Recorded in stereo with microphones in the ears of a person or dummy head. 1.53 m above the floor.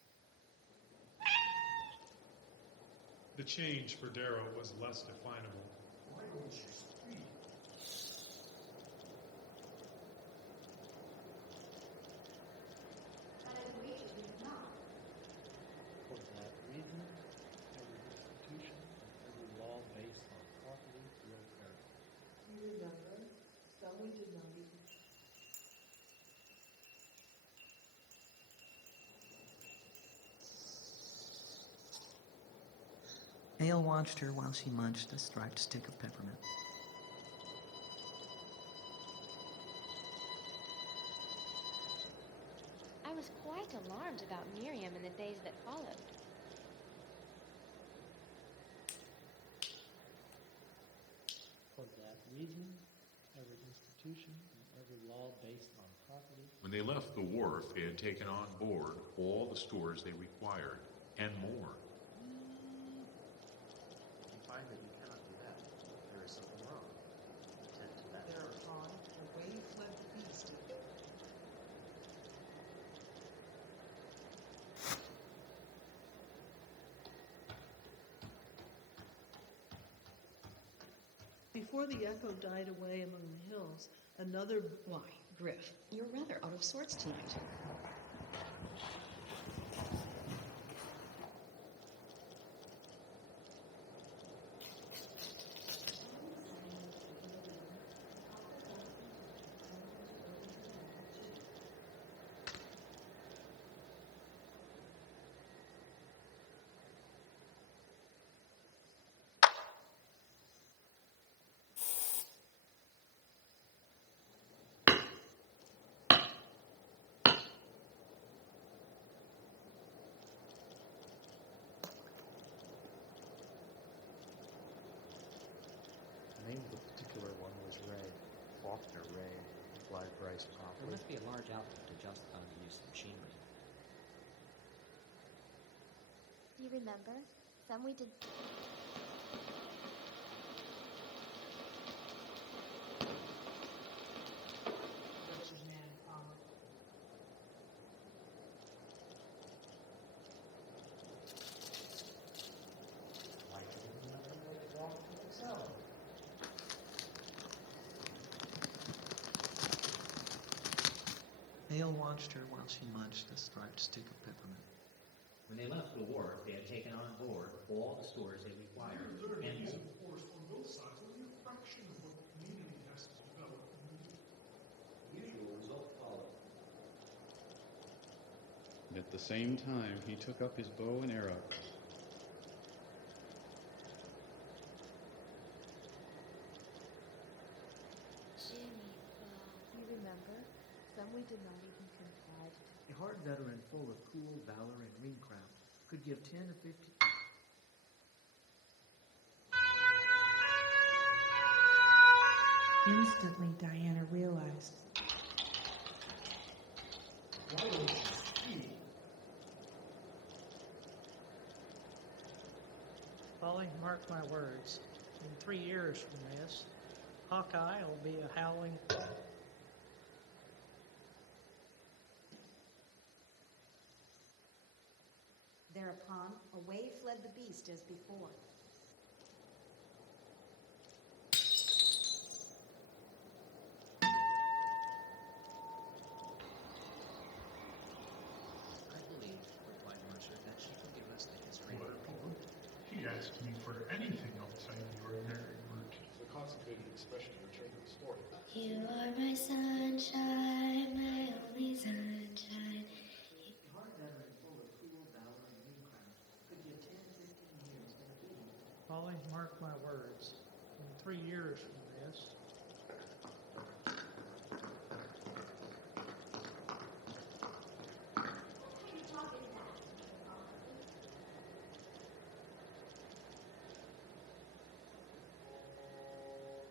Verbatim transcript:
The change for Darrow was less definable. Why don't you speak? That is wages is not. For that reason, every institution and every law based on property will perish. You remember, some wages not be. Hale watched her while she munched a striped stick of peppermint. I was quite alarmed about Miriam in the days that followed. For that reason, every institution and every law based on property. When they left the wharf, they had taken on board all the stores they required, and more. Find that you cannot do that. There is something wrong. Attend to that. Thereupon, away fled the beast. Before the echo died away among the hills, another... Why, Griff, you're rather out of sorts tonight. The name of the particular one was Ray. Faulkner Ray, replied Bryce promptly. There must be a large outfit to justify the use of machinery. You remember? Some we did... Hale watched her while she munched a striped stick of peppermint. When they left the wharf, they had taken on board all the stores they required. And use of force on both sides only a fraction of what the community has to develop. The usual result followed. And at the same time, he took up his bow and arrow. Jimmy, uh, you remember? Some we did not even confide. A hard veteran full of cool valor and ringcraft could give ten or fifteen... Instantly, Diana realized. Why don't you speak? Polly, mark my words. In three years from this, Hawkeye will be a howling... Thereupon, away fled the beast as before. I believe, replied Mercer, that she can give us the history of her people. He asked me for anything outside the ordinary routine. The concentrated expression of return to the story. You are my sunshine, my only sunshine. Polly, mark my words. In three years from this.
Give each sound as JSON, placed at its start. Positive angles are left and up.
{"t": 1.2, "sound": "a cat meowing", "side_deg": -30, "distance_m": 0.8}
{"t": 3.4, "sound": "a man speaking", "side_deg": 50, "distance_m": 1.3}
{"t": 6.0, "sound": "a man speaking", "side_deg": -80, "distance_m": 8.0}
{"t": 7.6, "sound": "laughter", "side_deg": -35, "distance_m": 1.6}
{"t": 13.4, "sound": "a woman speaking", "side_deg": -80, "distance_m": 4.5}
{"t": 16.1, "sound": "a man speaking", "side_deg": -5, "distance_m": 1.6}
{"t": 22.4, "sound": "a woman speaking", "side_deg": -55, "distance_m": 6.0}
{"t": 24.9, "sound": "cutlery clinking", "side_deg": -60, "distance_m": 6.0}
{"t": 30.4, "sound": "a camera shutter", "side_deg": -75, "distance_m": 6.5}
{"t": 33.6, "sound": "a man speaking", "side_deg": 65, "distance_m": 0.6}
{"t": 36.4, "sound": "a violin", "side_deg": 80, "distance_m": 1.5}
{"t": 43.0, "sound": "a woman speaking", "side_deg": 0, "distance_m": 0.6}
{"t": 48.9, "sound": "a finger snap", "side_deg": 35, "distance_m": 1.1}
{"t": 51.8, "sound": "a man speaking", "side_deg": -35, "distance_m": 1.1}
{"t": 56.6, "sound": "a man speaking", "side_deg": 60, "distance_m": 1.3}
{"t": 62.1, "sound": "a phone buzzing", "side_deg": 75, "distance_m": 3.0}
{"t": 64.2, "sound": "a man speaking", "side_deg": -20, "distance_m": 1.5}
{"t": 68.2, "sound": "a woman speaking", "side_deg": -80, "distance_m": 2.0}
{"t": 70.7, "sound": "a cowbell", "side_deg": 0, "distance_m": 1.1}
{"t": 74.8, "sound": "a whoosh", "side_deg": 55, "distance_m": 0.8}
{"t": 77.0, "sound": "running footsteps", "side_deg": -30, "distance_m": 2.5}
{"t": 81.5, "sound": "a woman speaking", "side_deg": 40, "distance_m": 0.9}
{"t": 84.9, "sound": "a woman speaking", "side_deg": -40, "distance_m": 1.3}
{"t": 86.9, "sound": "footsteps", "side_deg": 0, "distance_m": 2.5}
{"t": 90.3, "sound": "a cupboard door", "side_deg": -40, "distance_m": 1.4}
{"t": 94.6, "sound": "tearing paper", "side_deg": 10, "distance_m": 3.0}
{"t": 96.0, "sound": "a woman speaking", "side_deg": -90, "distance_m": 6.0}
{"t": 102.5, "sound": "snoring", "side_deg": 50, "distance_m": 1.7}
{"t": 109.4, "sound": "a clap", "side_deg": 65, "distance_m": 0.6}
{"t": 111.8, "sound": "a hiss", "side_deg": 35, "distance_m": 1.4}
{"t": 114.9, "sound": "hammering", "side_deg": -10, "distance_m": 0.5}
{"t": 121.8, "sound": "a splash", "side_deg": -15, "distance_m": 0.6}
{"t": 126.4, "sound": "a man speaking", "side_deg": 20, "distance_m": 1.0}
{"t": 130.8, "sound": "a man speaking", "side_deg": -35, "distance_m": 0.9}
{"t": 136.6, "sound": "a woman speaking", "side_deg": -75, "distance_m": 0.7}
{"t": 138.2, "sound": "a pop", "side_deg": -35, "distance_m": 4.0}
{"t": 145.2, "sound": "a woman speaking", "side_deg": -25, "distance_m": 6.0}
{"t": 151.1, "sound": "a crack", "side_deg": 30, "distance_m": 4.0}
{"t": 153.5, "sound": "a man speaking", "side_deg": -20, "distance_m": 8.5}
{"t": 156.4, "sound": "crumpling", "side_deg": 80, "distance_m": 0.6}
{"t": 161.7, "sound": "a man speaking", "side_deg": -75, "distance_m": 1.3}
{"t": 165.5, "sound": "a man speaking", "side_deg": 45, "distance_m": 2.0}
{"t": 168.8, "sound": "a man speaking", "side_deg": -50, "distance_m": 10.0}
{"t": 175.1, "sound": "a man speaking", "side_deg": -60, "distance_m": 5.5}
{"t": 178.9, "sound": "a man speaking", "side_deg": 40, "distance_m": 0.6}
{"t": 181.5, "sound": "a piano", "side_deg": 15, "distance_m": 2.5}
{"t": 188.4, "sound": "a woman speaking", "side_deg": 0, "distance_m": 2.5}
{"t": 189.7, "sound": "a woman speaking", "side_deg": 50, "distance_m": 0.6}
{"t": 192.9, "sound": "a man speaking", "side_deg": 55, "distance_m": 0.9}
{"t": 197.0, "sound": "a piano", "side_deg": -65, "distance_m": 1.1}
{"t": 199.5, "sound": "a siren", "side_deg": -85, "distance_m": 9.5}
{"t": 202.8, "sound": "a woman speaking", "side_deg": -40, "distance_m": 1.0}
{"t": 204.9, "sound": "typing on a keyboard", "side_deg": -70, "distance_m": 6.5}
{"t": 207.5, "sound": "a man speaking", "side_deg": -40, "distance_m": 6.0}
{"t": 213.4, "sound": "a man speaking", "side_deg": -75, "distance_m": 1.0}
{"t": 218.9, "sound": "tapping", "side_deg": -60, "distance_m": 3.0}
{"t": 222.3, "sound": "a snare drum", "side_deg": -65, "distance_m": 7.5}
{"t": 225.7, "sound": "a woman speaking", "side_deg": -55, "distance_m": 1.3}
{"t": 231.3, "sound": "dishes clattering", "side_deg": 25, "distance_m": 0.5}
{"t": 234.0, "sound": "a guitar", "side_deg": -55, "distance_m": 1.7}
{"t": 236.4, "sound": "a bird", "side_deg": -35, "distance_m": 1.3}
{"t": 238.9, "sound": "a man speaking", "side_deg": -80, "distance_m": 1.5}
{"t": 241.7, "sound": "a man speaking", "side_deg": 0, "distance_m": 8.5}
{"t": 246.1, "sound": "a man speaking", "side_deg": 0, "distance_m": 5.0}
{"t": 248.3, "sound": "singing", "side_deg": 40, "distance_m": 2.5}
{"t": 253.6, "sound": "a man speaking", "side_deg": -80, "distance_m": 4.5}
{"t": 258.9, "sound": "a man speaking", "side_deg": -70, "distance_m": 1.3}
{"t": 262.9, "sound": "running footsteps", "side_deg": -20, "distance_m": 5.5}
{"t": 268.6, "sound": "a woman speaking", "side_deg": -85, "distance_m": 5.5}
{"t": 275.4, "sound": "singing", "side_deg": -50, "distance_m": 5.0}